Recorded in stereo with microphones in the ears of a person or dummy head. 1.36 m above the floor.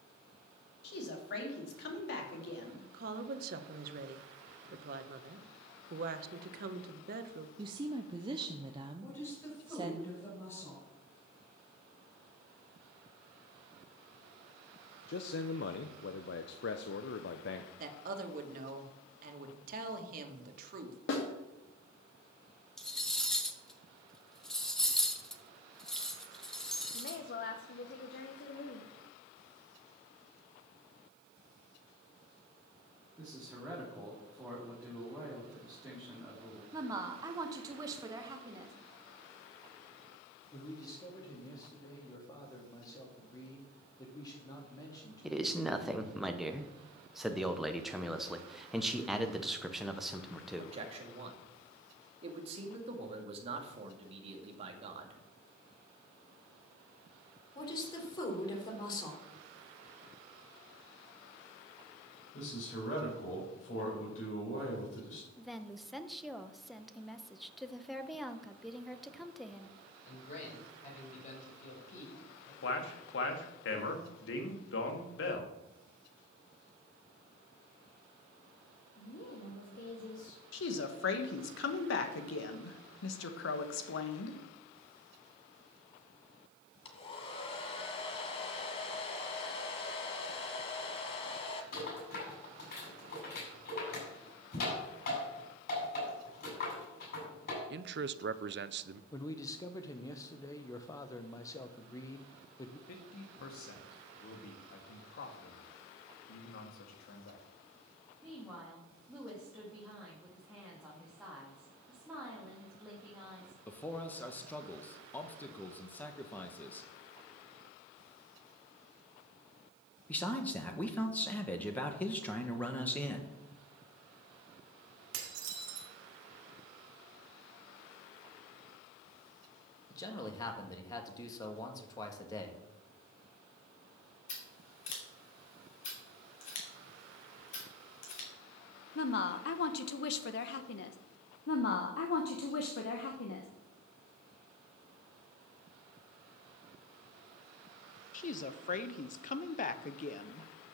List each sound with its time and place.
0.8 s a woman speaking: 70° left (ahead or behind), 2.5 m
2.9 s a woman speaking: 55° right (ahead or behind), 1.2 m
7.6 s a woman speaking: 25° right (ahead or behind), 0.6 m
9.0 s a woman speaking: 15° left (ahead or behind), 6 m
15.1 s a man speaking: 65° left (ahead or behind), 0.8 m
17.8 s a woman speaking: 50° right (ahead or behind), 1.9 m
21.1 s a snare drum: 80° left, 2.5 m
22.8 s cutlery clinking: 5° left (ahead or behind), 1.1 m
26.9 s a woman speaking: 55° left (ahead or behind), 1.1 m
33.2 s a man speaking: 5° right (ahead or behind), 3 m
36.7 s a woman speaking: 20° right (ahead or behind), 1.8 m
40.5 s a man speaking: 20° left (ahead or behind), 3 m
45.2 s a man speaking: centre (ahead or behind), 1.1 m
50.6 s a man speaking: 35° right (ahead or behind), 2 m
57.5 s a woman speaking: 30° left (ahead or behind), 4 m
62.3 s a man speaking: 55° left (ahead or behind), 5 m
65.4 s a woman speaking: centre (ahead or behind), 0.8 m
70.0 s a man speaking: 55° left (ahead or behind), 5.5 m
72.6 s a man speaking: 85° left, 2.0 m
79.0 s a woman speaking: 55° left (ahead or behind), 2.5 m
80.5 s a woman speaking: 85° left, 1.2 m
86.8 s a hair dryer: 40° left (ahead or behind), 1.7 m
91.7 s a rattle: 60° left (ahead or behind), 7.5 m
97.7 s a man speaking: 55° right (ahead or behind), 0.5 m
99.1 s a man speaking: 20° left (ahead or behind), 1.1 m
102.9 s a man speaking: 60° left (ahead or behind), 1.6 m
108.2 s a woman speaking: 5° right (ahead or behind), 2.5 m
113.7 s a man speaking: 15° left (ahead or behind), 1.1 m
120.1 s a man speaking: 15° left (ahead or behind), 1.3 m
125.1 s dishes clattering: 55° right (ahead or behind), 2 m
129.9 s a man speaking: 25° left (ahead or behind), 1.8 m
134.3 s scissors: 50° left (ahead or behind), 2.5 m
138.9 s a woman speaking: 70° left (ahead or behind), 1.1 m
141.5 s a woman speaking: 65° left (ahead or behind), 1.0 m
148.1 s a woman speaking: 40° left (ahead or behind), 0.7 m